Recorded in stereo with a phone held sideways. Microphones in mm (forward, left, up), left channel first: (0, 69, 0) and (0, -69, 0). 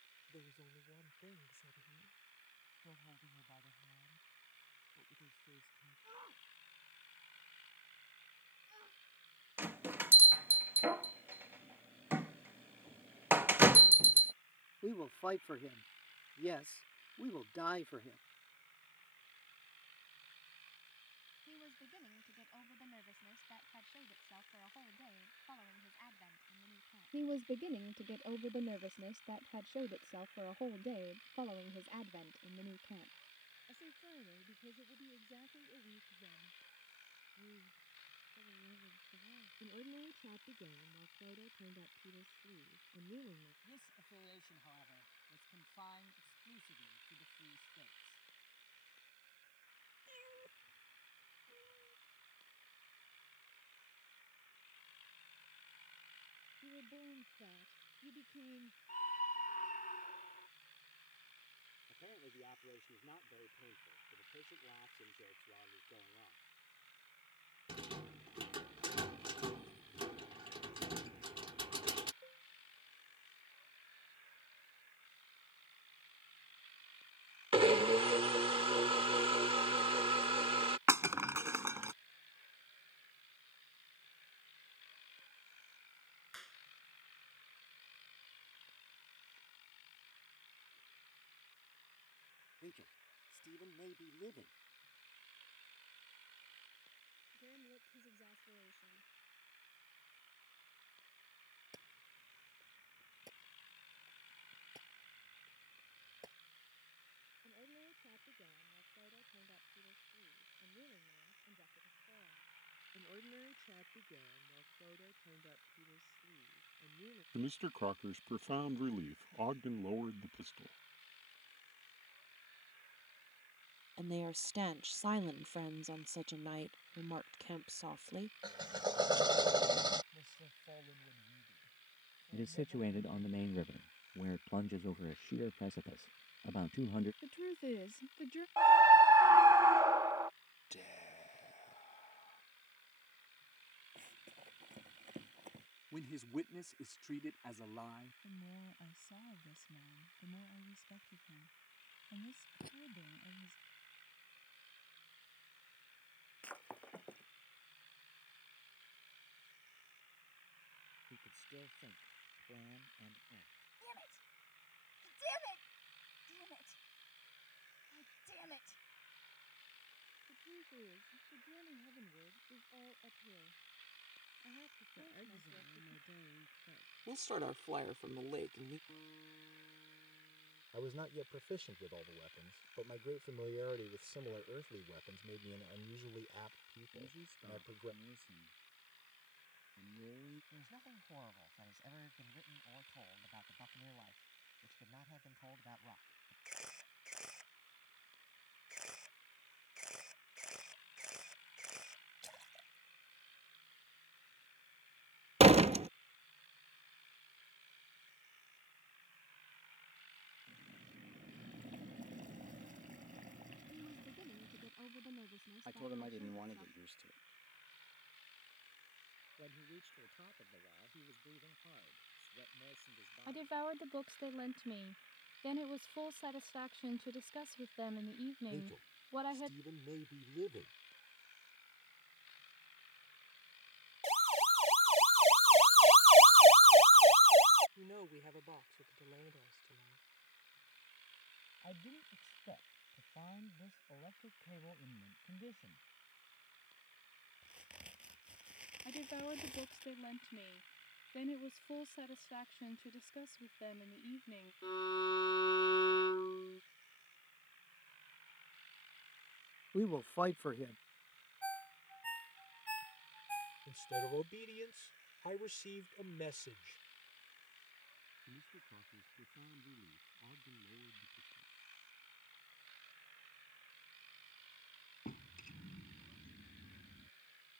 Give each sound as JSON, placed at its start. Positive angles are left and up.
{"t": 0.3, "sound": "a woman speaking", "side_deg": 55}
{"t": 6.0, "sound": "a shout", "side_deg": -35}
{"t": 9.6, "sound": "a bell", "side_deg": -15}
{"t": 14.8, "sound": "a man speaking", "side_deg": 10}
{"t": 21.5, "sound": "a woman speaking", "side_deg": 10}
{"t": 27.1, "sound": "a woman speaking", "side_deg": -60}
{"t": 33.7, "sound": "a woman speaking", "side_deg": -20}
{"t": 37.4, "sound": "a woman speaking", "side_deg": -75}
{"t": 39.6, "sound": "a woman speaking", "side_deg": -70}
{"t": 43.6, "sound": "a man speaking", "side_deg": 30}
{"t": 50.1, "sound": "a cat meowing", "side_deg": -75}
{"t": 56.6, "sound": "a woman speaking", "side_deg": -55}
{"t": 58.9, "sound": "a scream", "side_deg": 75}
{"t": 61.9, "sound": "a man speaking", "side_deg": 60}
{"t": 67.7, "sound": "a rattle", "side_deg": -40}
{"t": 72.2, "sound": "a cowbell", "side_deg": -85}
{"t": 77.5, "sound": "a blender", "side_deg": -40}
{"t": 80.9, "sound": "breaking glass", "side_deg": -20}
{"t": 86.3, "sound": "a clap", "side_deg": 5}
{"t": 92.6, "sound": "a man speaking", "side_deg": 65}
{"t": 97.3, "sound": "a woman speaking", "side_deg": -50}
{"t": 101.7, "sound": "hammering", "side_deg": -25}
{"t": 107.4, "sound": "a woman speaking", "side_deg": -65}
{"t": 112.9, "sound": "a woman speaking", "side_deg": -25}
{"t": 117.3, "sound": "a man speaking", "side_deg": -50}
{"t": 124.0, "sound": "a woman speaking", "side_deg": -45}
{"t": 128.4, "sound": "a drill", "side_deg": -30}
{"t": 130.1, "sound": "a man speaking", "side_deg": -80}
{"t": 132.3, "sound": "a man speaking", "side_deg": 65}
{"t": 137.2, "sound": "a woman speaking", "side_deg": 70}
{"t": 138.6, "sound": "a scream", "side_deg": -25}
{"t": 140.7, "sound": "whispering", "side_deg": 55}
{"t": 143.9, "sound": "running footsteps", "side_deg": -70}
{"t": 145.9, "sound": "a man speaking", "side_deg": 0}
{"t": 148.2, "sound": "a woman speaking", "side_deg": 80}
{"t": 152.6, "sound": "writing", "side_deg": 80}
{"t": 156.4, "sound": "breaking glass", "side_deg": 10}
{"t": 161.1, "sound": "a man speaking", "side_deg": -60}
{"t": 163.8, "sound": "a shout", "side_deg": 20}
{"t": 170.3, "sound": "a woman speaking", "side_deg": -10}
{"t": 175.0, "sound": "a woman speaking", "side_deg": 80}
{"t": 177.1, "sound": "a woman speaking", "side_deg": -55}
{"t": 178.9, "sound": "a guitar", "side_deg": 45}
{"t": 180.7, "sound": "a man speaking", "side_deg": -40}
{"t": 186.9, "sound": "a man speaking", "side_deg": -40}
{"t": 190.5, "sound": "a man speaking", "side_deg": -30}
{"t": 196.4, "sound": "a camera shutter", "side_deg": -5}
{"t": 202.2, "sound": "a splash", "side_deg": 0}
{"t": 205.4, "sound": "a door slam", "side_deg": -50}
{"t": 210.5, "sound": "boiling", "side_deg": -70}
{"t": 213.7, "sound": "a woman speaking", "side_deg": -30}
{"t": 215.7, "sound": "a man speaking", "side_deg": -45}
{"t": 219.4, "sound": "a man speaking", "side_deg": -45}
{"t": 223.3, "sound": "a woman speaking", "side_deg": -35}
{"t": 228.5, "sound": "a man speaking", "side_deg": -40}
{"t": 234.0, "sound": "a siren", "side_deg": 55}
{"t": 237.8, "sound": "a woman speaking", "side_deg": -75}
{"t": 241.6, "sound": "a man speaking", "side_deg": 60}
{"t": 247.4, "sound": "a crack", "side_deg": -10}
{"t": 248.8, "sound": "a woman speaking", "side_deg": 70}
{"t": 254.6, "sound": "a violin", "side_deg": 30}
{"t": 259.7, "sound": "a man speaking", "side_deg": 15}
{"t": 261.4, "sound": "a ringtone", "side_deg": 10}
{"t": 263.7, "sound": "a man speaking", "side_deg": 75}
{"t": 268.3, "sound": "a man speaking", "side_deg": -65}
{"t": 275.1, "sound": "a drawer", "side_deg": 80}